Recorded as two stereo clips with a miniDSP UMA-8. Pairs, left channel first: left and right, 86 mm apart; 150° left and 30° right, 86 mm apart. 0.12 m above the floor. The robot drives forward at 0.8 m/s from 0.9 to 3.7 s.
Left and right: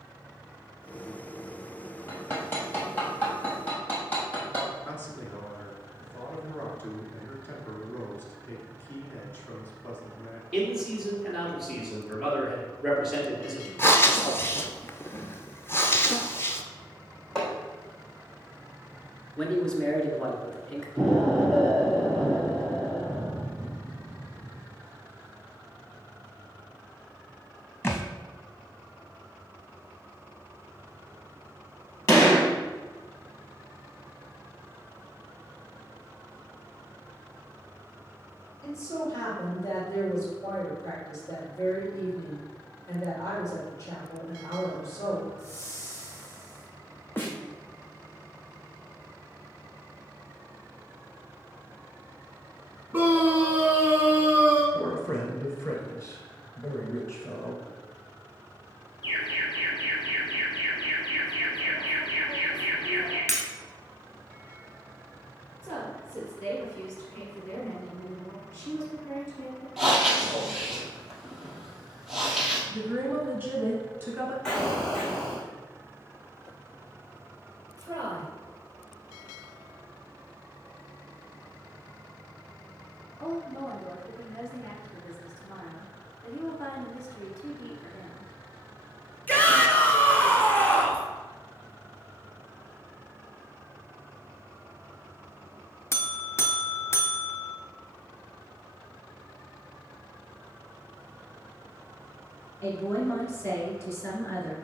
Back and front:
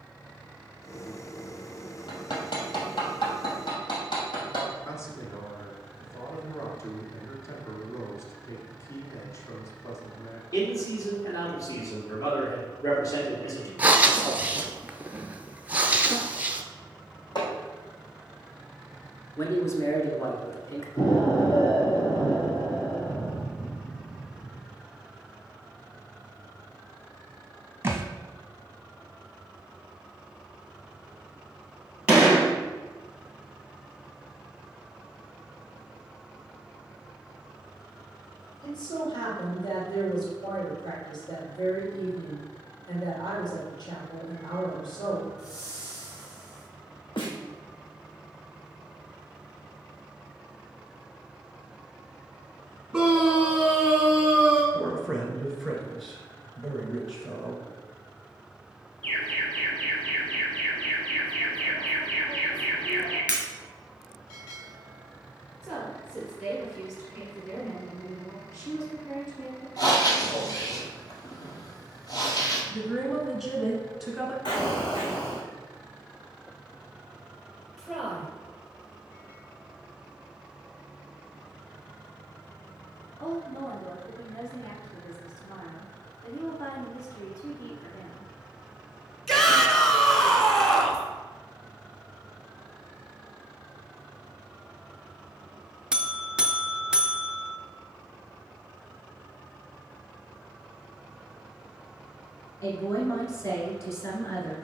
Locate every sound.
2.1 s hammering: 150° left, 2 m; by 4.7 s 160° left, 3 m
4.8 s a man speaking: 135° left, 1.4 m
10.5 s a man speaking: 175° right, 2.5 m
13.8 s breathing: 35° left, 0.5 m
17.4 s hammering: 175° left, 3 m
19.4 s a man speaking: 160° left, 1.3 m
21.0 s an explosion: straight behind, 1.7 m
27.8 s a thud: 30° left, 1.0 m
32.1 s a gunshot: 45° left, 2.0 m
38.6 s a woman speaking: 135° left, 3 m
45.4 s a whoosh: 140° left, 2.5 m
47.2 s a snare drum: 155° left, 1.7 m
52.9 s a scream: 95° right, 1.4 m
54.7 s a man speaking: 55° left, 1.7 m
59.0 s an alarm: 85° left, 3 m
63.3 s breaking glass: 40° left, 1.5 m
65.6 s a woman speaking: 45° left, 2.5 m
69.8 s breathing: 175° right, 1.5 m
72.7 s a woman speaking: 115° right, 1.2 m
74.5 s an explosion: 175° left, 3 m
77.8 s a woman speaking: 120° right, 2.5 m
83.2 s a woman speaking: 125° left, 1.9 m
89.3 s a shout: 70° left, 1.1 m
95.9 s a buzzer: 45° left, 0.5 m
102.6 s a woman speaking: 125° left, 1.9 m